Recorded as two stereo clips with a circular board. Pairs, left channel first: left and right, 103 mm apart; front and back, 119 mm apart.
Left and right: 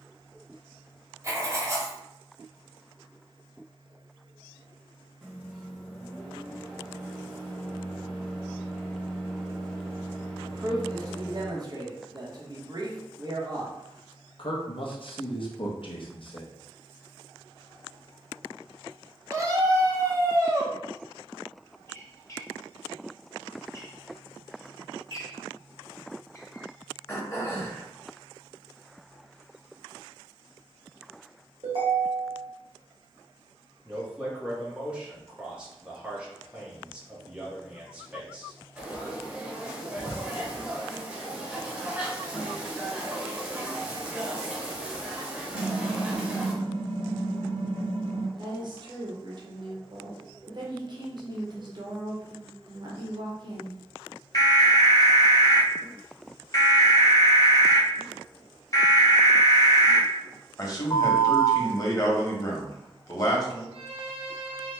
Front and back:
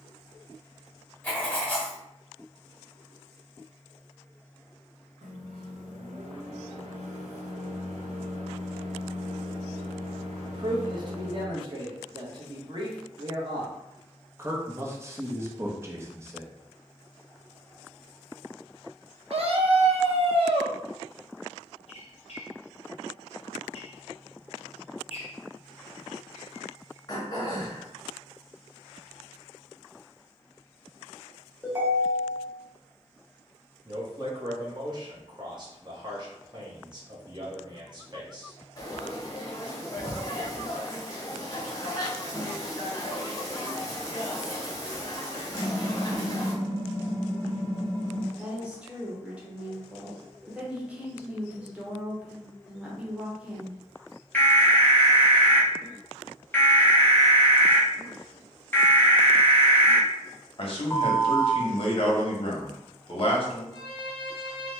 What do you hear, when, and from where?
1.2 s writing: 65° right, 0.8 m
5.2 s a microwave: 175° right, 1.1 m
10.4 s a man speaking: 135° right, 0.9 m
14.4 s a man speaking: 115° left, 0.7 m
19.3 s a scream: 145° right, 0.7 m
21.9 s a squeak: 30° left, 0.7 m
27.1 s throat clearing: 35° left, 0.9 m
31.6 s a ringtone: 105° right, 1.0 m
33.9 s a man speaking: 160° right, 0.9 m
38.8 s frying: 15° right, 0.7 m
45.5 s typing on a keyboard: 75° right, 0.7 m
48.4 s a woman speaking: 105° right, 0.8 m
54.3 s an alarm: 65° left, 0.7 m
60.6 s a man speaking: 40° left, 0.9 m
63.7 s a violin: 80° right, 0.8 m